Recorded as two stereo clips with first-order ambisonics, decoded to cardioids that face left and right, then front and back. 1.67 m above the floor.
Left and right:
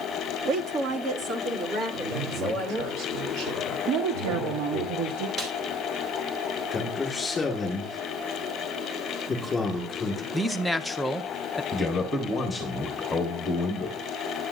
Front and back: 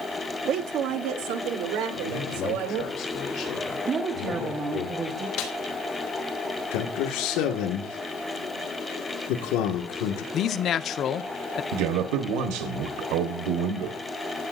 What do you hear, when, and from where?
0.5 s a woman speaking: 135° right, 0.9 m; by 2.9 s 165° right, 3.5 m
1.9 s a man speaking: 50° right, 4.5 m
3.9 s a woman speaking: 115° right, 1.5 m
5.4 s a snare drum: 20° right, 3.5 m
6.7 s a man speaking: 15° left, 1.9 m
10.3 s a man speaking: 10° left, 0.6 m
11.7 s a man speaking: 170° left, 1.2 m